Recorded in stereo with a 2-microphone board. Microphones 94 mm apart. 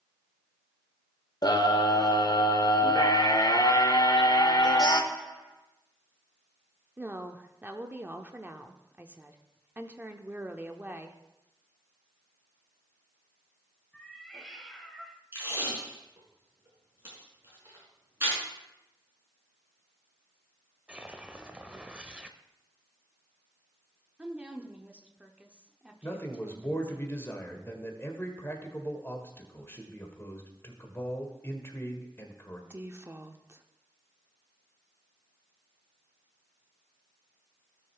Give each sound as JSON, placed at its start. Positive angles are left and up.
{"t": 1.4, "sound": "a scream", "side_deg": 50, "distance_m": 1.1}
{"t": 7.0, "sound": "a woman speaking", "side_deg": -20, "distance_m": 0.7}
{"t": 13.9, "sound": "a cat meowing", "side_deg": 5, "distance_m": 1.1}
{"t": 15.3, "sound": "tape being pulled", "side_deg": -25, "distance_m": 4.0}
{"t": 20.9, "sound": "a whoosh", "side_deg": -10, "distance_m": 0.7}
{"t": 24.2, "sound": "a woman speaking", "side_deg": -10, "distance_m": 0.9}
{"t": 26.0, "sound": "a man speaking", "side_deg": 25, "distance_m": 1.5}
{"t": 32.7, "sound": "a woman speaking", "side_deg": -25, "distance_m": 0.7}